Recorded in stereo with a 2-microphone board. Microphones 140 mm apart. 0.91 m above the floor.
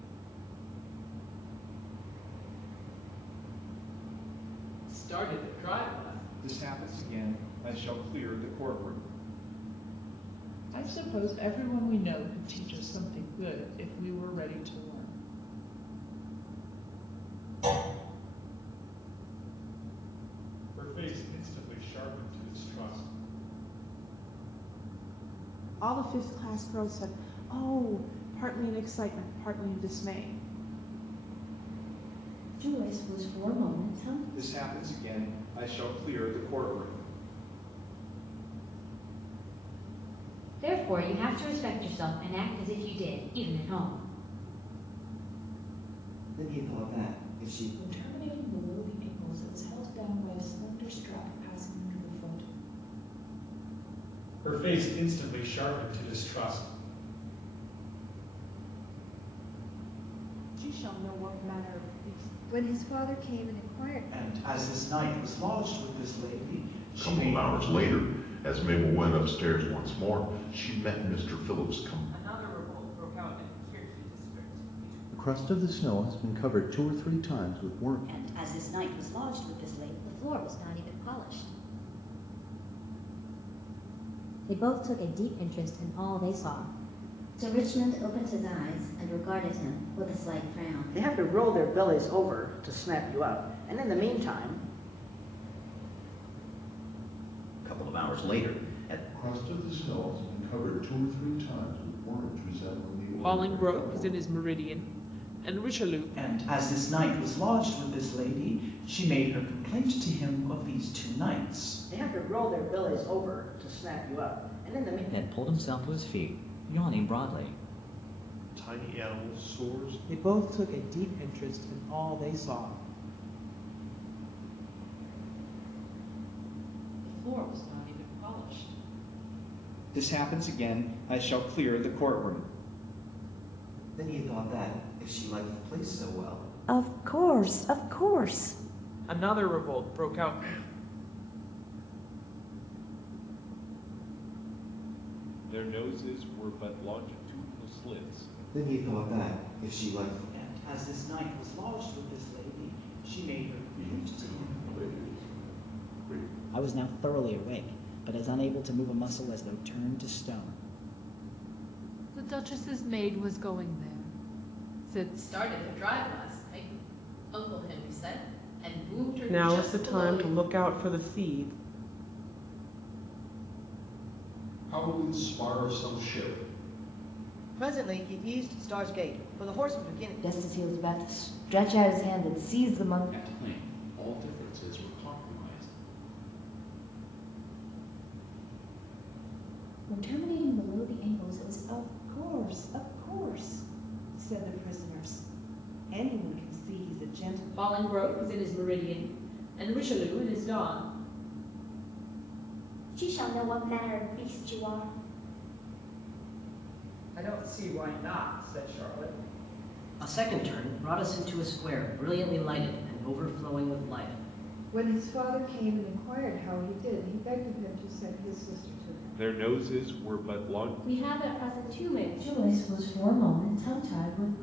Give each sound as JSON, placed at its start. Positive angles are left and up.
{"t": 4.9, "sound": "a woman speaking", "side_deg": 55, "distance_m": 2.5}
{"t": 6.4, "sound": "a man speaking", "side_deg": -50, "distance_m": 1.1}
{"t": 10.7, "sound": "a woman speaking", "side_deg": 50, "distance_m": 1.0}
{"t": 17.6, "sound": "a clunk", "side_deg": -55, "distance_m": 4.5}
{"t": 20.8, "sound": "a man speaking", "side_deg": 55, "distance_m": 3.5}
{"t": 25.8, "sound": "a woman speaking", "side_deg": 25, "distance_m": 0.6}
{"t": 32.6, "sound": "a woman speaking", "side_deg": -65, "distance_m": 1.5}
{"t": 34.4, "sound": "a man speaking", "side_deg": -30, "distance_m": 3.0}
{"t": 40.6, "sound": "a woman speaking", "side_deg": -15, "distance_m": 2.5}
{"t": 46.4, "sound": "a man speaking", "side_deg": -70, "distance_m": 2.5}
{"t": 47.8, "sound": "a woman speaking", "side_deg": 80, "distance_m": 2.5}
{"t": 54.4, "sound": "a man speaking", "side_deg": 85, "distance_m": 3.5}
{"t": 60.6, "sound": "a woman speaking", "side_deg": -25, "distance_m": 1.3}
{"t": 62.5, "sound": "a woman speaking", "side_deg": 75, "distance_m": 1.0}
{"t": 64.1, "sound": "a woman speaking", "side_deg": -30, "distance_m": 4.5}
{"t": 67.0, "sound": "a man speaking", "side_deg": 10, "distance_m": 2.5}
{"t": 72.1, "sound": "a woman speaking", "side_deg": -25, "distance_m": 4.0}
{"t": 75.1, "sound": "a man speaking", "side_deg": 25, "distance_m": 0.6}
{"t": 78.1, "sound": "a woman speaking", "side_deg": -60, "distance_m": 1.6}
{"t": 80.0, "sound": "a woman speaking", "side_deg": 60, "distance_m": 1.2}
{"t": 84.5, "sound": "a woman speaking", "side_deg": 25, "distance_m": 0.6}
{"t": 87.4, "sound": "a woman speaking", "side_deg": 5, "distance_m": 1.8}
{"t": 91.0, "sound": "a man speaking", "side_deg": -15, "distance_m": 1.0}
{"t": 97.7, "sound": "a man speaking", "side_deg": 60, "distance_m": 1.5}
{"t": 99.1, "sound": "a man speaking", "side_deg": 70, "distance_m": 5.0}
{"t": 103.2, "sound": "a woman speaking", "side_deg": 0, "distance_m": 0.6}
{"t": 106.2, "sound": "a woman speaking", "side_deg": 0, "distance_m": 3.5}
{"t": 111.9, "sound": "a man speaking", "side_deg": -10, "distance_m": 3.0}
{"t": 115.1, "sound": "a man speaking", "side_deg": 35, "distance_m": 0.6}
{"t": 118.5, "sound": "a man speaking", "side_deg": -10, "distance_m": 1.3}
{"t": 120.1, "sound": "a woman speaking", "side_deg": -20, "distance_m": 1.0}
{"t": 127.0, "sound": "a woman speaking", "side_deg": -60, "distance_m": 1.7}
{"t": 129.9, "sound": "a man speaking", "side_deg": 50, "distance_m": 0.7}
{"t": 134.0, "sound": "a man speaking", "side_deg": -10, "distance_m": 3.5}
{"t": 136.7, "sound": "a woman speaking", "side_deg": 15, "distance_m": 0.5}
{"t": 139.1, "sound": "a woman speaking", "side_deg": 5, "distance_m": 0.8}
{"t": 140.4, "sound": "whispering", "side_deg": 65, "distance_m": 0.9}
{"t": 145.5, "sound": "a man speaking", "side_deg": 40, "distance_m": 0.8}
{"t": 148.5, "sound": "a man speaking", "side_deg": -35, "distance_m": 1.6}
{"t": 150.3, "sound": "a woman speaking", "side_deg": -50, "distance_m": 4.5}
{"t": 153.8, "sound": "a man speaking", "side_deg": -20, "distance_m": 3.5}
{"t": 156.5, "sound": "a man speaking", "side_deg": 50, "distance_m": 0.6}
{"t": 162.2, "sound": "a woman speaking", "side_deg": -5, "distance_m": 0.5}
{"t": 165.2, "sound": "a woman speaking", "side_deg": -5, "distance_m": 4.0}
{"t": 169.3, "sound": "a woman speaking", "side_deg": -10, "distance_m": 0.6}
{"t": 174.7, "sound": "a man speaking", "side_deg": 45, "distance_m": 4.0}
{"t": 177.6, "sound": "a man speaking", "side_deg": -5, "distance_m": 0.9}
{"t": 180.2, "sound": "a woman speaking", "side_deg": 40, "distance_m": 0.9}
{"t": 183.1, "sound": "a man speaking", "side_deg": 60, "distance_m": 2.5}
{"t": 189.9, "sound": "a woman speaking", "side_deg": 60, "distance_m": 1.3}
{"t": 191.7, "sound": "a woman speaking", "side_deg": -55, "distance_m": 1.3}
{"t": 197.6, "sound": "a woman speaking", "side_deg": 0, "distance_m": 1.4}
{"t": 203.0, "sound": "a woman speaking", "side_deg": 50, "distance_m": 2.0}
{"t": 207.2, "sound": "a woman speaking", "side_deg": -15, "distance_m": 3.0}
{"t": 210.0, "sound": "a man speaking", "side_deg": 5, "distance_m": 2.5}
{"t": 214.7, "sound": "a woman speaking", "side_deg": -55, "distance_m": 1.1}
{"t": 219.2, "sound": "a man speaking", "side_deg": -10, "distance_m": 0.9}
{"t": 220.8, "sound": "a woman speaking", "side_deg": 40, "distance_m": 1.8}
{"t": 222.2, "sound": "a woman speaking", "side_deg": 35, "distance_m": 3.5}